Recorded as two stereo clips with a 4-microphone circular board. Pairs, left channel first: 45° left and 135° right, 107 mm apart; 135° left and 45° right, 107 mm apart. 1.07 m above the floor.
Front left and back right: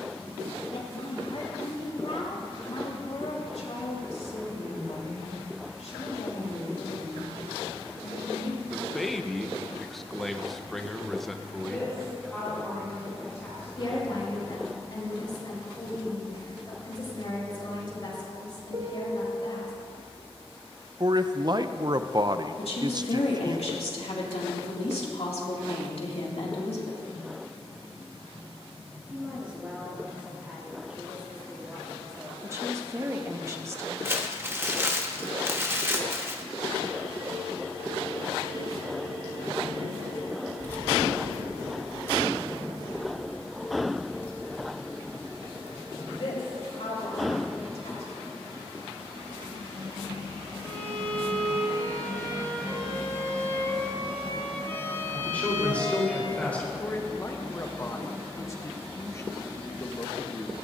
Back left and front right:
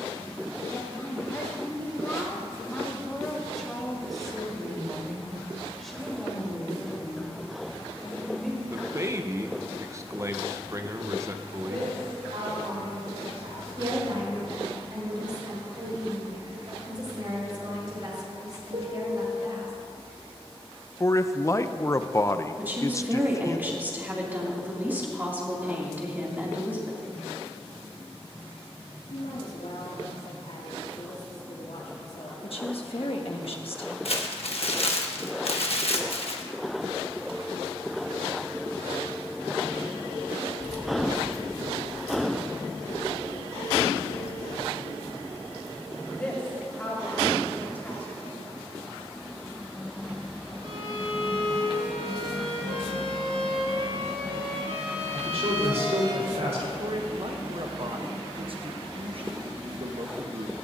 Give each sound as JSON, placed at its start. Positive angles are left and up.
{"t": 0.7, "sound": "a woman speaking", "azimuth_deg": 65, "distance_m": 1.2}
{"t": 3.5, "sound": "a woman speaking", "azimuth_deg": 45, "distance_m": 3.5}
{"t": 8.7, "sound": "a man speaking", "azimuth_deg": -40, "distance_m": 0.7}
{"t": 11.6, "sound": "a woman speaking", "azimuth_deg": -30, "distance_m": 4.5}
{"t": 13.8, "sound": "a woman speaking", "azimuth_deg": 0, "distance_m": 5.0}
{"t": 18.7, "sound": "a piano", "azimuth_deg": -80, "distance_m": 1.2}
{"t": 21.0, "sound": "a man speaking", "azimuth_deg": -170, "distance_m": 0.5}
{"t": 22.6, "sound": "a woman speaking", "azimuth_deg": 30, "distance_m": 2.5}
{"t": 29.1, "sound": "a woman speaking", "azimuth_deg": 150, "distance_m": 2.5}
{"t": 32.4, "sound": "a woman speaking", "azimuth_deg": 160, "distance_m": 1.4}
{"t": 34.0, "sound": "crumpling", "azimuth_deg": 160, "distance_m": 1.2}
{"t": 40.6, "sound": "keys jangling", "azimuth_deg": 115, "distance_m": 2.0}
{"t": 46.1, "sound": "a woman speaking", "azimuth_deg": 60, "distance_m": 4.5}
{"t": 50.6, "sound": "a violin", "azimuth_deg": -25, "distance_m": 4.5}
{"t": 55.1, "sound": "a man speaking", "azimuth_deg": -30, "distance_m": 4.0}
{"t": 56.8, "sound": "a man speaking", "azimuth_deg": -15, "distance_m": 0.9}